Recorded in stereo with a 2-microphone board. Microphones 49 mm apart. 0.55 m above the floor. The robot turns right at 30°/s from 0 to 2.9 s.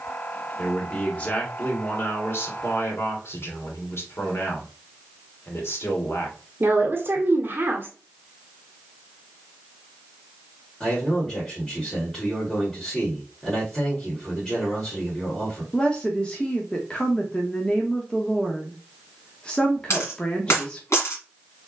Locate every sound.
0.6 s a man speaking: 20° left, 1.8 m; by 6.4 s 90° left, 1.8 m
6.6 s a woman speaking: 45° right (ahead or behind), 1.1 m
10.8 s a man speaking: 10° left (ahead or behind), 2 m
15.7 s a woman speaking: 20° left (ahead or behind), 0.9 m
19.9 s a dropped coin: 75° left (ahead or behind), 2.5 m